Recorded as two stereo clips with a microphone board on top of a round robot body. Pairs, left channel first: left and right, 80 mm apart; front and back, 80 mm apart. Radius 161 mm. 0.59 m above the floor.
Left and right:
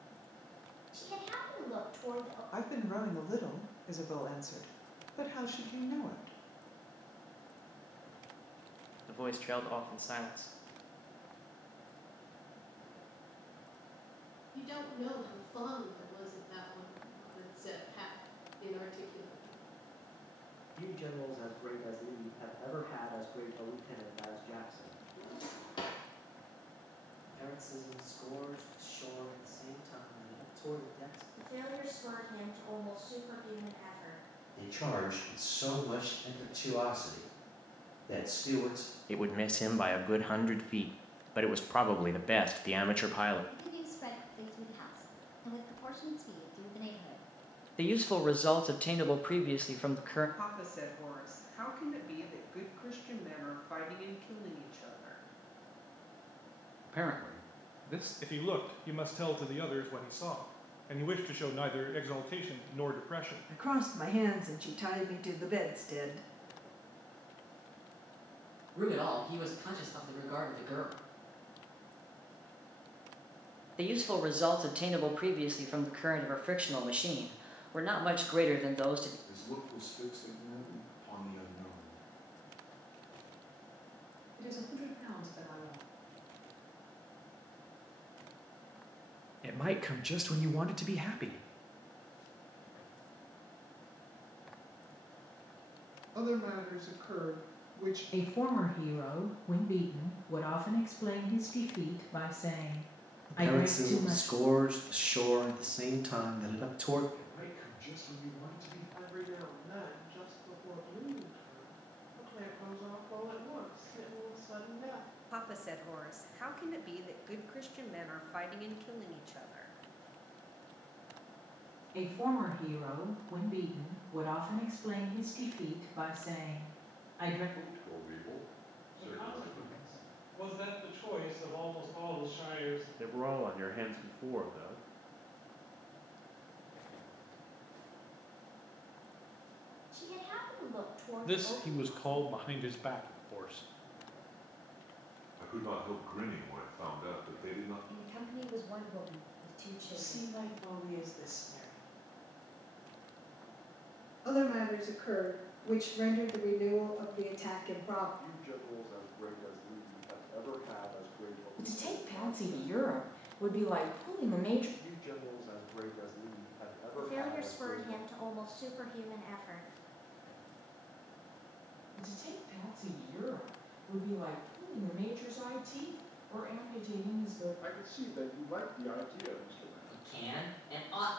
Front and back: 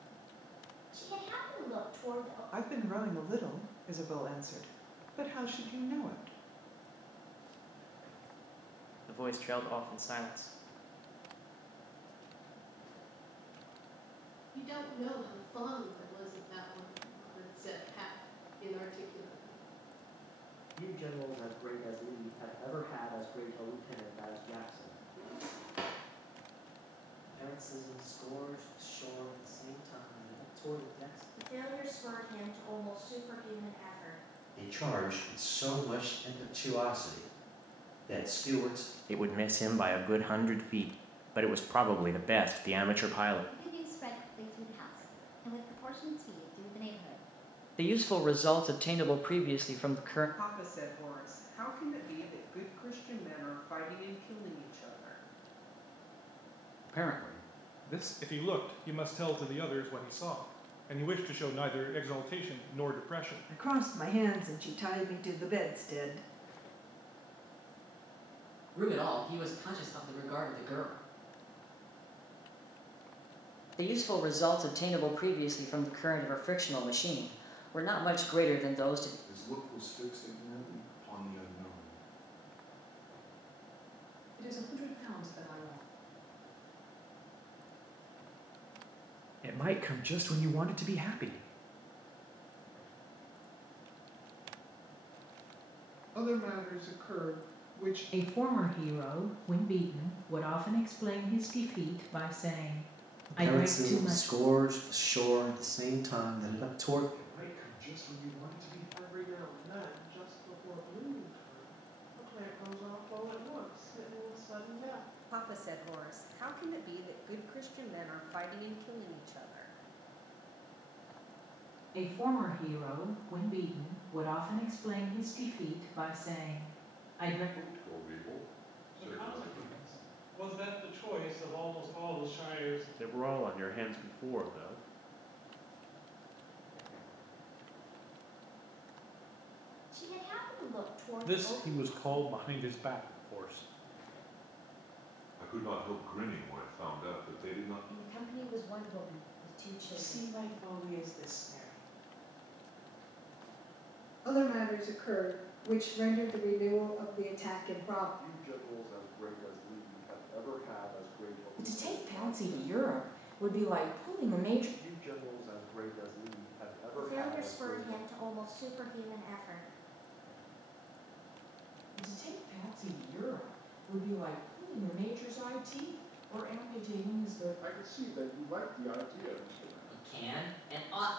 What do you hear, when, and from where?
0.9 s a woman speaking: 170° right, 2.5 m
2.5 s a woman speaking: 125° left, 0.9 m
9.1 s a man speaking: 40° left, 0.7 m
14.5 s a woman speaking: 75° left, 2 m
20.8 s a man speaking: 50° left, 2.0 m
25.2 s a drawer: 110° left, 0.7 m
27.2 s a man speaking: 35° left, 1.7 m
31.4 s a woman speaking: 110° right, 1.5 m
34.6 s a man speaking: 80° left, 2.5 m
39.1 s a man speaking: 155° left, 0.6 m
43.5 s a woman speaking: 55° left, 1.1 m
47.8 s a man speaking: 45° left, 0.6 m
50.4 s a woman speaking: 20° left, 1.2 m
56.9 s a man speaking: 30° right, 0.8 m
58.2 s a man speaking: 45° left, 0.6 m
63.5 s a woman speaking: 145° right, 1.0 m
68.8 s a man speaking: 140° right, 2 m
73.8 s a man speaking: 20° right, 0.8 m
79.3 s a man speaking: 70° left, 2 m
84.4 s a woman speaking: 140° right, 2.5 m
89.4 s a man speaking: 170° right, 0.7 m
96.2 s a woman speaking: 115° right, 1.3 m
98.1 s a woman speaking: 75° left, 0.9 m
103.3 s a man speaking: 160° right, 0.9 m
107.1 s a man speaking: 140° left, 1.9 m
108.9 s a woman speaking: 155° right, 1.5 m
115.3 s a woman speaking: 175° right, 0.7 m
121.9 s a woman speaking: 140° right, 2.5 m
127.5 s a man speaking: 70° left, 1.6 m
129.0 s a man speaking: 105° left, 2.5 m
133.0 s a man speaking: 110° right, 0.6 m
139.9 s a woman speaking: 135° right, 1.6 m
141.2 s a man speaking: 160° left, 0.7 m
145.4 s a man speaking: 140° right, 2.5 m
147.9 s a woman speaking: 40° right, 1.0 m
149.9 s a woman speaking: 130° left, 2 m
154.2 s a woman speaking: 50° left, 2.0 m
158.2 s a man speaking: 45° left, 1.6 m
161.6 s a woman speaking: 145° left, 1.2 m
164.8 s a man speaking: 120° left, 1.3 m
167.0 s a woman speaking: 165° left, 0.7 m
172.0 s a woman speaking: 140° right, 2.5 m
177.6 s a man speaking: 155° left, 1.4 m
179.9 s a man speaking: 80° left, 1.9 m